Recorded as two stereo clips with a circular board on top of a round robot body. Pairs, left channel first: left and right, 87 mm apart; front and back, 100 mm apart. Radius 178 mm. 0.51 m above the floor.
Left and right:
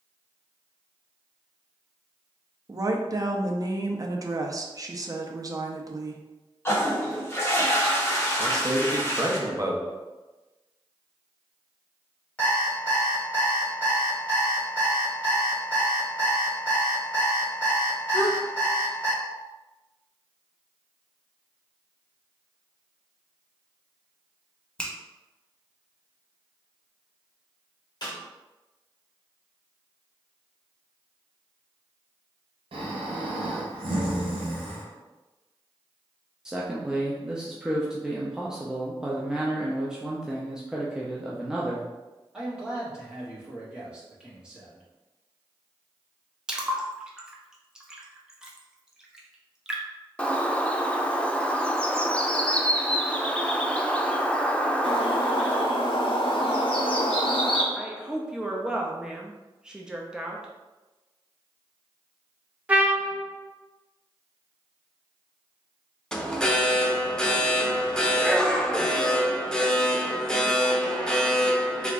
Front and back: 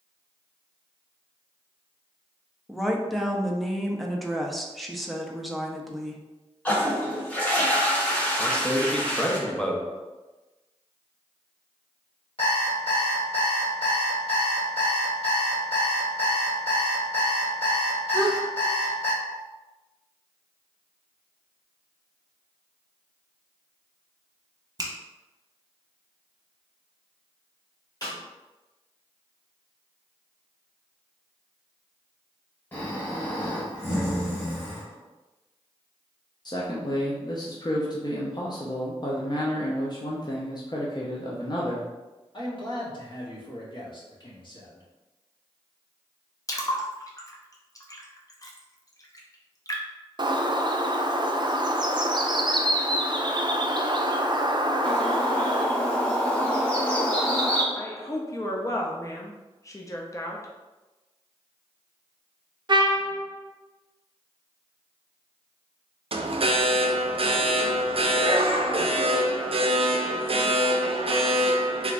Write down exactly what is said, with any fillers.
Write down the name and address, she said resignedly. What's there to be frightened about? Secondly, this is proved to be impossible by the manner in which one thing is predicated of another. I am glad to have you for a guest, the king said. I hope you are well, ma'am, she jerked out.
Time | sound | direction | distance
2.7 | a woman speaking | 90° right | 0.7 m
6.7 | a toilet flushing | 60° left | 1.3 m
8.4 | a man speaking | 75° right | 0.8 m
12.4 | an alarm clock | 15° left | 1.9 m
18.1 | a gasp | 65° left | 1.5 m
24.8 | a finger snap | 165° left | 1.0 m
28.0 | a snare drum | 50° left | 1.6 m
32.7 | snoring | 75° right | 0.6 m
36.5 | a man speaking | 10° right | 0.8 m
42.3 | a man speaking | 15° right | 1.9 m
46.5 | a splash | 10° right | 1.0 m
50.2 | a bird | 165° left | 0.6 m
54.8 | a bird | 75° left | 1.0 m
57.7 | a woman speaking | 15° right | 0.7 m
62.7 | a trumpet | 155° right | 0.8 m
66.1 | an alarm | 170° left | 0.5 m